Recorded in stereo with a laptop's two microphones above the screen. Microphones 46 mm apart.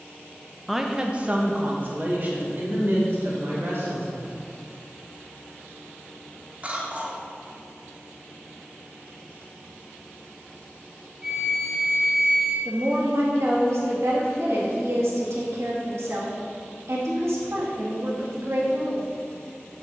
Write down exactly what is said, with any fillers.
I had some consolation in the midst of my wrestling. The more one knows, the better fitted he is to take care of himself, and do his part in the work of the great world.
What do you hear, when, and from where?
0.7 s a woman speaking: centre (ahead or behind), 0.6 m; by 4.3 s 55° right (ahead or behind), 3 m
6.6 s a cough: 30° right (ahead or behind), 1.9 m
11.2 s a flute: 10° right (ahead or behind), 0.9 m
12.7 s a woman speaking: 70° right (ahead or behind), 1.9 m